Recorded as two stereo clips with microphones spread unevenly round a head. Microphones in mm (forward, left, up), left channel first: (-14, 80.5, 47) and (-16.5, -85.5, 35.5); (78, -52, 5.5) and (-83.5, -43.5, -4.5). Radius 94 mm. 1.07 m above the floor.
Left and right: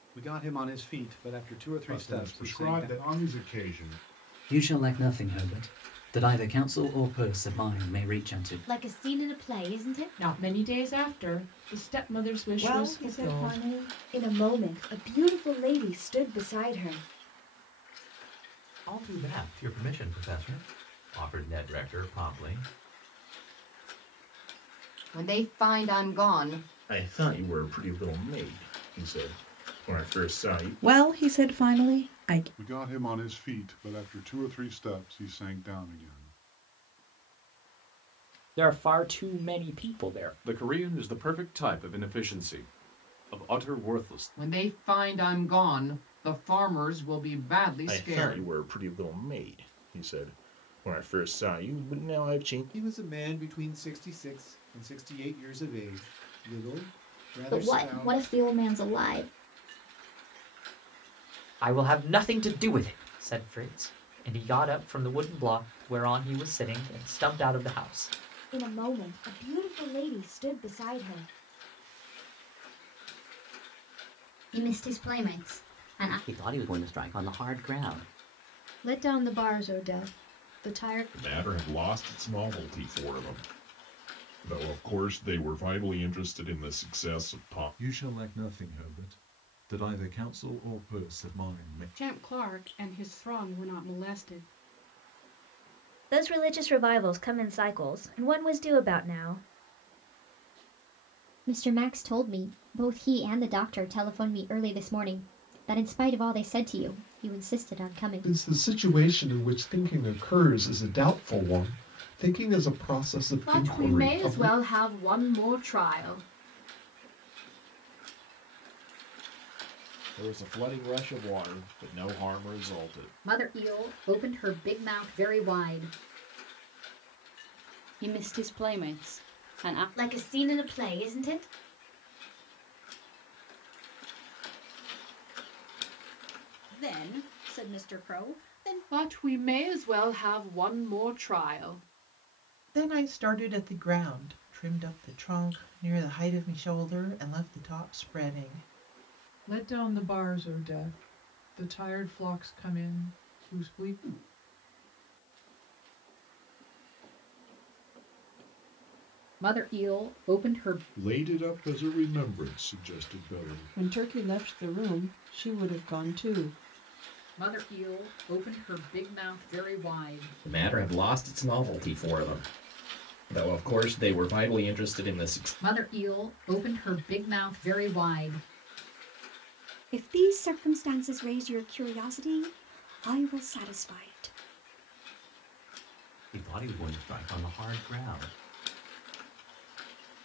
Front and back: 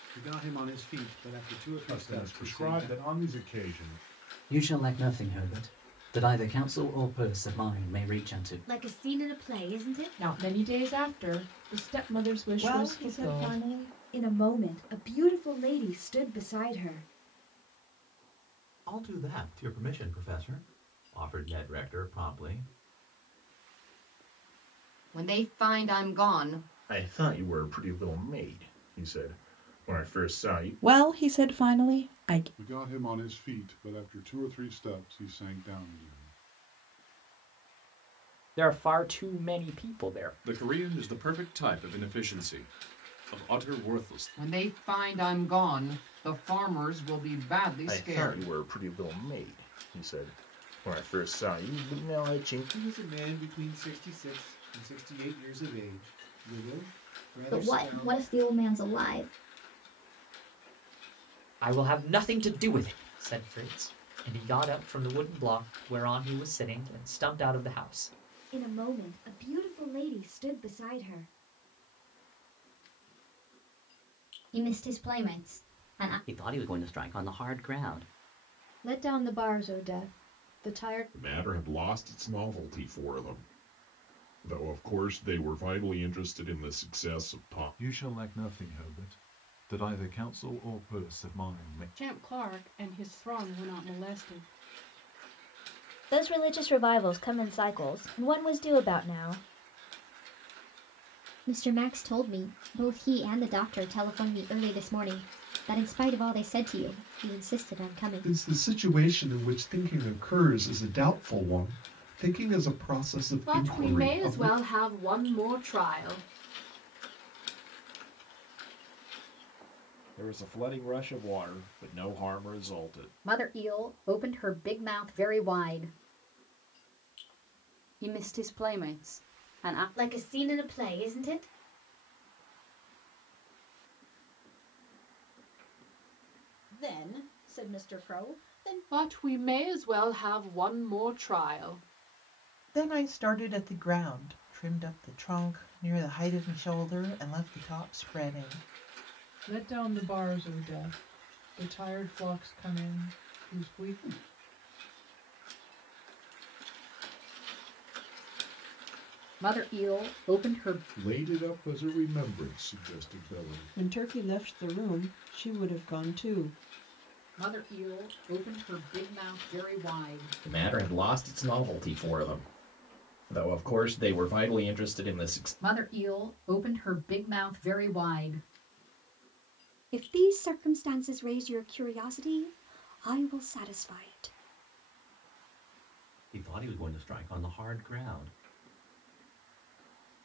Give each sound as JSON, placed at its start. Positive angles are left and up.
{"t": 0.1, "sound": "a man speaking", "azimuth_deg": 175, "distance_m": 0.9}
{"t": 1.9, "sound": "a man speaking", "azimuth_deg": 120, "distance_m": 1.4}
{"t": 4.5, "sound": "a man speaking", "azimuth_deg": 70, "distance_m": 1.1}
{"t": 8.7, "sound": "a woman speaking", "azimuth_deg": 140, "distance_m": 1.3}
{"t": 10.2, "sound": "a woman speaking", "azimuth_deg": 120, "distance_m": 1.3}
{"t": 12.6, "sound": "a woman speaking", "azimuth_deg": 120, "distance_m": 1.3}
{"t": 14.1, "sound": "a woman speaking", "azimuth_deg": 40, "distance_m": 0.9}
{"t": 18.9, "sound": "a man speaking", "azimuth_deg": 115, "distance_m": 1.4}
{"t": 25.1, "sound": "a woman speaking", "azimuth_deg": 160, "distance_m": 1.1}
{"t": 26.9, "sound": "a man speaking", "azimuth_deg": 130, "distance_m": 1.2}
{"t": 30.8, "sound": "a woman speaking", "azimuth_deg": -125, "distance_m": 0.5}
{"t": 32.6, "sound": "a man speaking", "azimuth_deg": -175, "distance_m": 0.8}
{"t": 38.6, "sound": "a man speaking", "azimuth_deg": -110, "distance_m": 0.7}
{"t": 40.5, "sound": "a man speaking", "azimuth_deg": -170, "distance_m": 0.8}
{"t": 44.4, "sound": "a woman speaking", "azimuth_deg": 90, "distance_m": 1.3}
{"t": 47.9, "sound": "a man speaking", "azimuth_deg": -70, "distance_m": 0.5}
{"t": 52.7, "sound": "a man speaking", "azimuth_deg": 180, "distance_m": 0.8}
{"t": 57.5, "sound": "a woman speaking", "azimuth_deg": 40, "distance_m": 0.7}
{"t": 61.6, "sound": "a man speaking", "azimuth_deg": -170, "distance_m": 1.0}
{"t": 68.5, "sound": "a woman speaking", "azimuth_deg": 140, "distance_m": 1.2}
{"t": 74.5, "sound": "a woman speaking", "azimuth_deg": 105, "distance_m": 1.6}
{"t": 76.3, "sound": "a man speaking", "azimuth_deg": -90, "distance_m": 0.7}
{"t": 78.8, "sound": "a woman speaking", "azimuth_deg": 80, "distance_m": 0.8}
{"t": 81.1, "sound": "a man speaking", "azimuth_deg": 130, "distance_m": 1.3}
{"t": 87.8, "sound": "a man speaking", "azimuth_deg": -85, "distance_m": 0.8}
{"t": 92.0, "sound": "a woman speaking", "azimuth_deg": 90, "distance_m": 0.9}
{"t": 96.1, "sound": "a woman speaking", "azimuth_deg": -65, "distance_m": 0.5}
{"t": 101.5, "sound": "a woman speaking", "azimuth_deg": -145, "distance_m": 0.5}
{"t": 108.2, "sound": "a man speaking", "azimuth_deg": 150, "distance_m": 1.3}
{"t": 113.5, "sound": "a woman speaking", "azimuth_deg": 95, "distance_m": 1.2}
{"t": 120.2, "sound": "a man speaking", "azimuth_deg": -55, "distance_m": 0.7}
{"t": 123.2, "sound": "a woman speaking", "azimuth_deg": -90, "distance_m": 0.6}
{"t": 128.0, "sound": "a woman speaking", "azimuth_deg": -120, "distance_m": 0.7}
{"t": 130.0, "sound": "a woman speaking", "azimuth_deg": 105, "distance_m": 1.5}
{"t": 136.7, "sound": "a woman speaking", "azimuth_deg": 65, "distance_m": 0.8}
{"t": 138.9, "sound": "a woman speaking", "azimuth_deg": -125, "distance_m": 0.7}
{"t": 142.8, "sound": "a woman speaking", "azimuth_deg": -75, "distance_m": 0.6}
{"t": 149.5, "sound": "a woman speaking", "azimuth_deg": 95, "distance_m": 1.2}
{"t": 154.0, "sound": "a whoosh", "azimuth_deg": 105, "distance_m": 1.6}
{"t": 159.4, "sound": "a woman speaking", "azimuth_deg": -110, "distance_m": 0.6}
{"t": 161.0, "sound": "a man speaking", "azimuth_deg": 60, "distance_m": 0.8}
{"t": 163.8, "sound": "a woman speaking", "azimuth_deg": -50, "distance_m": 0.7}
{"t": 167.4, "sound": "a woman speaking", "azimuth_deg": 115, "distance_m": 1.2}
{"t": 170.4, "sound": "a man speaking", "azimuth_deg": 65, "distance_m": 1.2}
{"t": 175.6, "sound": "a woman speaking", "azimuth_deg": 105, "distance_m": 1.5}
{"t": 179.9, "sound": "a woman speaking", "azimuth_deg": -130, "distance_m": 0.7}
{"t": 186.3, "sound": "a man speaking", "azimuth_deg": 120, "distance_m": 1.2}